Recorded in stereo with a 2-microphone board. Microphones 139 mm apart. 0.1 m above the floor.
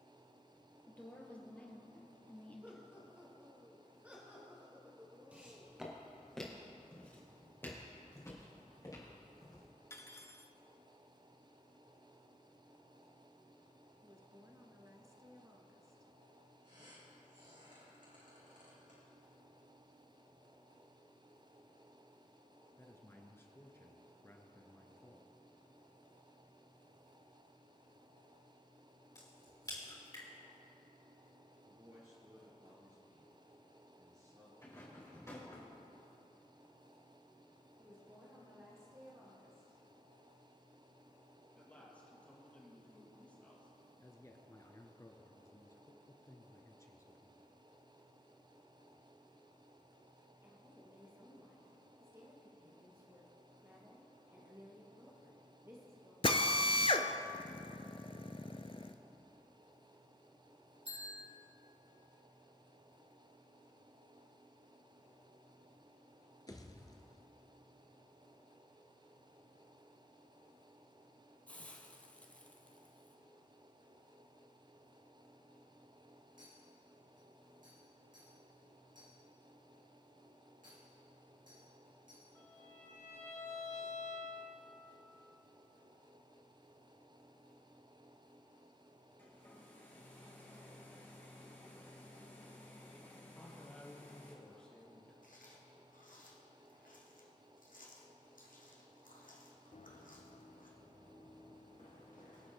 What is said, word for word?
The door was wide open and we entered. Was born on the last day of August. That is my misfortune rather than my fault. The boy stood upon his feet and slowly. He was born on the last day of August. At last, he tumbled into the room himself. As yet, my iron brother was the most hopeful thing I had chased with me. At home in his own life, his daily companions were Greta and Amelia Wilford. This is the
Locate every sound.
0.9 s a woman speaking: 10° left (ahead or behind), 2 m
2.6 s laughter: 10° right (ahead or behind), 3.5 m
5.3 s footsteps: 10° right (ahead or behind), 3.5 m; by 9.7 s 30° left (ahead or behind), 4.5 m
9.9 s cutlery clinking: 20° left (ahead or behind), 0.7 m
14.0 s a woman speaking: 25° right (ahead or behind), 1.1 m
16.6 s a squeak: 65° right (ahead or behind), 4.5 m
22.8 s a man speaking: 20° left (ahead or behind), 1.2 m
29.1 s a crack: 30° left (ahead or behind), 3.5 m
31.6 s a man speaking: 20° right (ahead or behind), 1.7 m
34.6 s a rattle: 20° left (ahead or behind), 3.5 m
37.8 s a woman speaking: 20° right (ahead or behind), 2.5 m
41.5 s a man speaking: 10° left (ahead or behind), 3 m
44.0 s a man speaking: 20° left (ahead or behind), 1.1 m
50.4 s a woman speaking: 20° right (ahead or behind), 3 m
56.2 s a drill: 45° left (ahead or behind), 0.6 m
60.9 s a bell: 50° right (ahead or behind), 4 m
66.5 s a pop: 30° left (ahead or behind), 0.9 m
71.5 s a hiss: 10° left (ahead or behind), 1.0 m
76.4 s a clink: 70° right (ahead or behind), 4 m
82.3 s a violin: 20° left (ahead or behind), 4 m
89.2 s a hair dryer: 15° left (ahead or behind), 2 m
93.3 s a man speaking: 5° left (ahead or behind), 2.5 m
95.2 s chewing: 80° left, 1.9 m
99.7 s running footsteps: 55° left (ahead or behind), 0.5 m; by 102.5 s 65° left (ahead or behind), 4 m